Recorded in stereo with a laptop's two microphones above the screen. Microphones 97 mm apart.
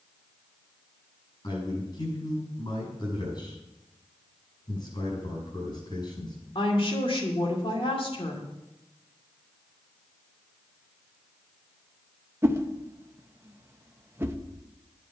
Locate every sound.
1.4 s a man speaking: 50° left (ahead or behind), 5.5 m
6.5 s a woman speaking: 55° left (ahead or behind), 2.5 m
12.4 s a whoosh: 25° right (ahead or behind), 0.8 m